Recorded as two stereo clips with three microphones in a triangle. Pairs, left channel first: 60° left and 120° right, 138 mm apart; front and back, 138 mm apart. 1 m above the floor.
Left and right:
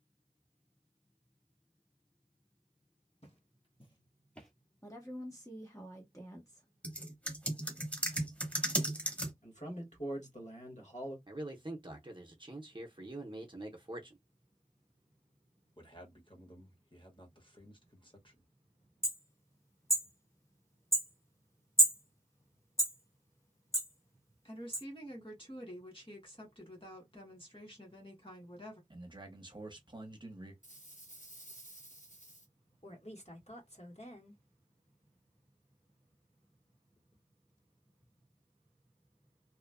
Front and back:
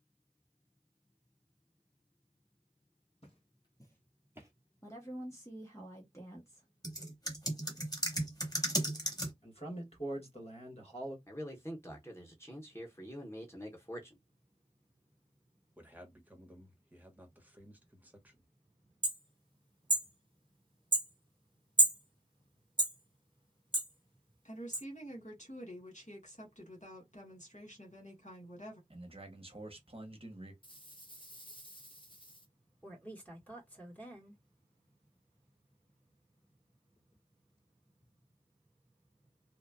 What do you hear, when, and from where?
3.2 s footsteps: 35° left, 1.8 m; by 4.5 s 155° left, 1.1 m
4.8 s a woman speaking: 35° left, 0.8 m
6.8 s typing on a keyboard: 10° right, 0.9 m
9.4 s a man speaking: 35° left, 1.5 m
11.3 s a man speaking: 70° right, 0.6 m
15.8 s a man speaking: 105° left, 1.1 m
19.0 s hammering: 125° left, 0.8 m
24.4 s a woman speaking: 15° left, 1.4 m
28.9 s a man speaking: 160° right, 0.8 m
30.6 s a rattle: 50° left, 0.9 m
32.8 s a woman speaking: 75° left, 1.3 m